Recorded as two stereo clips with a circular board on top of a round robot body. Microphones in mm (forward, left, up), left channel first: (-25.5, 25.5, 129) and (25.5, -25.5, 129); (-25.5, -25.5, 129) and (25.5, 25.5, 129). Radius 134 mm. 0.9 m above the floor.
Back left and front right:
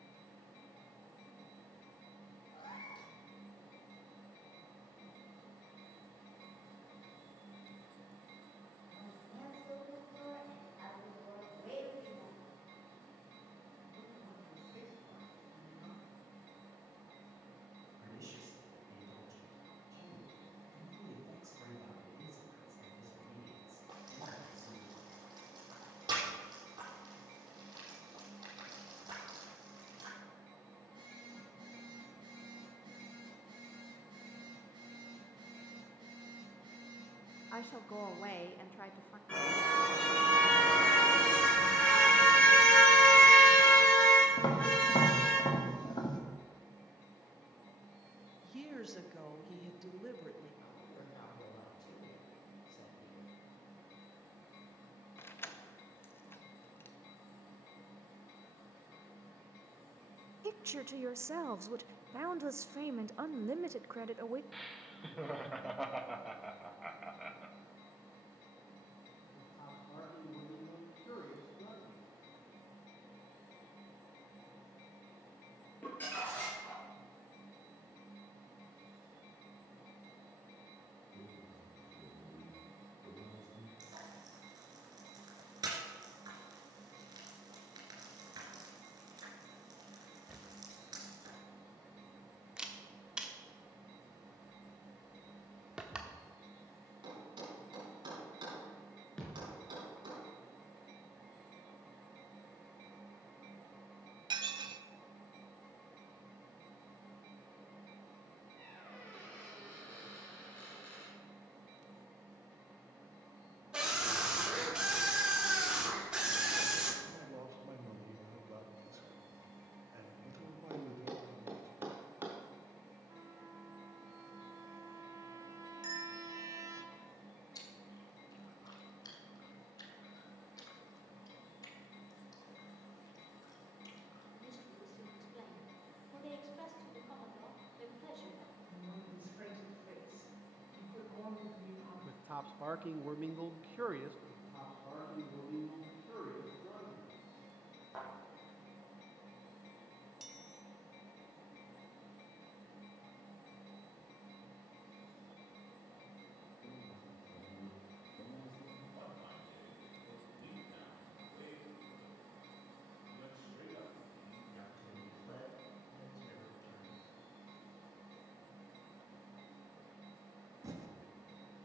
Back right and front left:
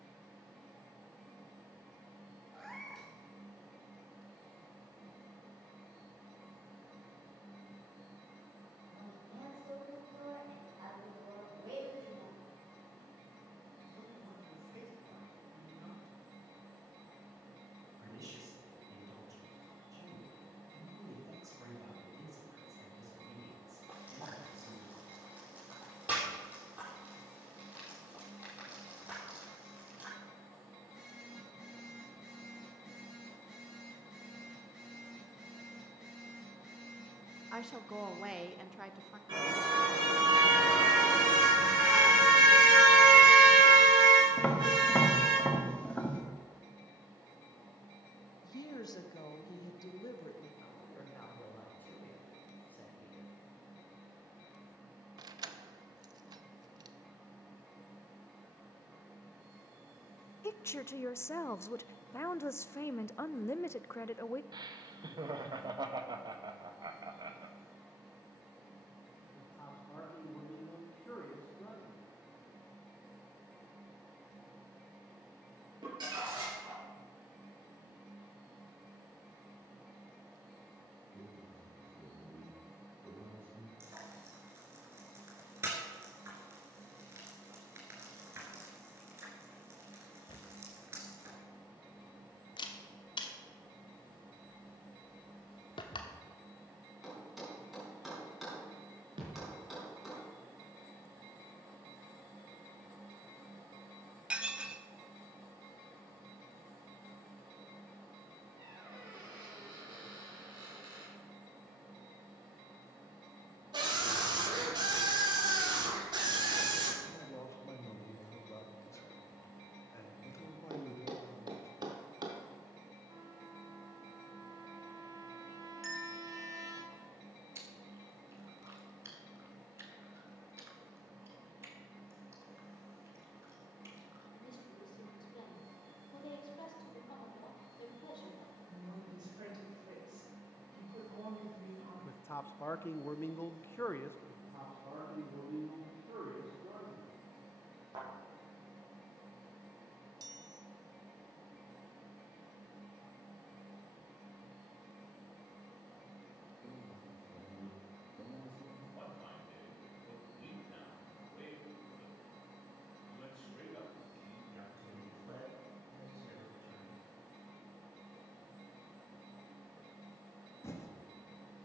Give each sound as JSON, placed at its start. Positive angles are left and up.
{"t": 2.5, "sound": "a cat meowing", "azimuth_deg": 135, "distance_m": 0.6}
{"t": 8.9, "sound": "a woman speaking", "azimuth_deg": 40, "distance_m": 7.0}
{"t": 13.9, "sound": "a man speaking", "azimuth_deg": -5, "distance_m": 5.5}
{"t": 18.0, "sound": "a woman speaking", "azimuth_deg": 0, "distance_m": 5.5}
{"t": 23.9, "sound": "frying", "azimuth_deg": -25, "distance_m": 5.5}
{"t": 30.8, "sound": "a phone buzzing", "azimuth_deg": -35, "distance_m": 3.5}
{"t": 37.5, "sound": "a woman speaking", "azimuth_deg": 120, "distance_m": 0.9}
{"t": 39.3, "sound": "a car horn", "azimuth_deg": 60, "distance_m": 6.5}
{"t": 44.4, "sound": "tapping", "azimuth_deg": 150, "distance_m": 2.0}
{"t": 48.4, "sound": "a woman speaking", "azimuth_deg": -130, "distance_m": 1.4}
{"t": 50.6, "sound": "a woman speaking", "azimuth_deg": 160, "distance_m": 3.0}
{"t": 55.2, "sound": "keys jangling", "azimuth_deg": 75, "distance_m": 0.6}
{"t": 60.4, "sound": "a woman speaking", "azimuth_deg": -90, "distance_m": 0.5}
{"t": 64.5, "sound": "laughter", "azimuth_deg": 45, "distance_m": 1.6}
{"t": 69.3, "sound": "a man speaking", "azimuth_deg": 155, "distance_m": 2.5}
{"t": 75.8, "sound": "crumpling", "azimuth_deg": 70, "distance_m": 7.0}
{"t": 81.1, "sound": "a man speaking", "azimuth_deg": -10, "distance_m": 5.0}
{"t": 83.8, "sound": "frying", "azimuth_deg": -15, "distance_m": 2.5}
{"t": 90.3, "sound": "a camera shutter", "azimuth_deg": -125, "distance_m": 0.9}
{"t": 97.0, "sound": "a thud", "azimuth_deg": -45, "distance_m": 5.5}
{"t": 99.2, "sound": "a thud", "azimuth_deg": 55, "distance_m": 4.0}
{"t": 104.3, "sound": "dishes clattering", "azimuth_deg": -35, "distance_m": 0.5}
{"t": 108.6, "sound": "a squeak", "azimuth_deg": 65, "distance_m": 7.5}
{"t": 113.7, "sound": "a scream", "azimuth_deg": 35, "distance_m": 3.5}
{"t": 117.0, "sound": "a man speaking", "azimuth_deg": -90, "distance_m": 1.9}
{"t": 120.7, "sound": "a thud", "azimuth_deg": 15, "distance_m": 0.7}
{"t": 123.1, "sound": "a trumpet", "azimuth_deg": 5, "distance_m": 1.5}
{"t": 125.8, "sound": "a bell", "azimuth_deg": -45, "distance_m": 6.0}
{"t": 127.5, "sound": "chewing", "azimuth_deg": 100, "distance_m": 1.6}
{"t": 134.3, "sound": "a woman speaking", "azimuth_deg": -135, "distance_m": 3.5}
{"t": 138.7, "sound": "a woman speaking", "azimuth_deg": 25, "distance_m": 5.0}
{"t": 142.1, "sound": "a man speaking", "azimuth_deg": -100, "distance_m": 0.9}
{"t": 144.3, "sound": "a man speaking", "azimuth_deg": 45, "distance_m": 3.5}
{"t": 147.9, "sound": "a thud", "azimuth_deg": 45, "distance_m": 8.0}
{"t": 150.2, "sound": "a chime", "azimuth_deg": 40, "distance_m": 1.5}
{"t": 156.6, "sound": "a man speaking", "azimuth_deg": 120, "distance_m": 1.8}
{"t": 158.9, "sound": "a man speaking", "azimuth_deg": -55, "distance_m": 5.5}
{"t": 164.5, "sound": "a man speaking", "azimuth_deg": 100, "distance_m": 7.0}
{"t": 170.6, "sound": "typing on a keyboard", "azimuth_deg": -85, "distance_m": 1.8}